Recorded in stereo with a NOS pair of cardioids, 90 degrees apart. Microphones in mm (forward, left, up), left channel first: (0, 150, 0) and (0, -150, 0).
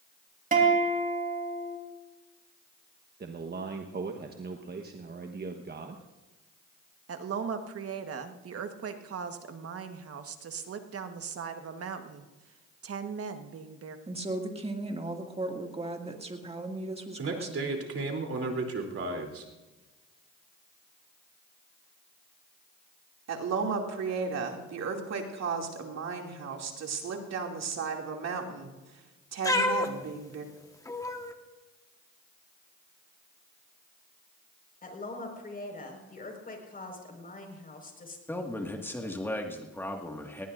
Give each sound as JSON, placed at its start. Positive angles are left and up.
{"t": 0.5, "sound": "a guitar", "azimuth_deg": -30, "distance_m": 3.5}
{"t": 3.2, "sound": "a man speaking", "azimuth_deg": -35, "distance_m": 1.2}
{"t": 7.1, "sound": "a woman speaking", "azimuth_deg": -50, "distance_m": 1.4}
{"t": 14.1, "sound": "a woman speaking", "azimuth_deg": -20, "distance_m": 2.5}
{"t": 17.2, "sound": "a man speaking", "azimuth_deg": -50, "distance_m": 3.5}
{"t": 23.3, "sound": "a woman speaking", "azimuth_deg": -60, "distance_m": 2.5}
{"t": 29.4, "sound": "a cat meowing", "azimuth_deg": 10, "distance_m": 1.4}
{"t": 34.8, "sound": "a woman speaking", "azimuth_deg": 30, "distance_m": 5.0}
{"t": 38.3, "sound": "a man speaking", "azimuth_deg": 5, "distance_m": 1.9}